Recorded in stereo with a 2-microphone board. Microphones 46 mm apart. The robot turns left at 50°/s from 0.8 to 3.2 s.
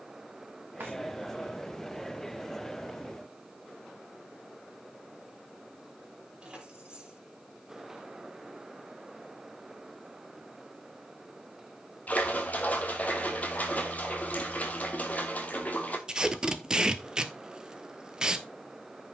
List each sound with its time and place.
0.8 s a drawer: 55° right (ahead or behind), 3 m; by 0.9 s 60° right (ahead or behind), 3 m
6.4 s keys jangling: 20° right (ahead or behind), 3 m
12.1 s a splash: 40° left (ahead or behind), 1.4 m
16.1 s tape being pulled: 20° right (ahead or behind), 0.9 m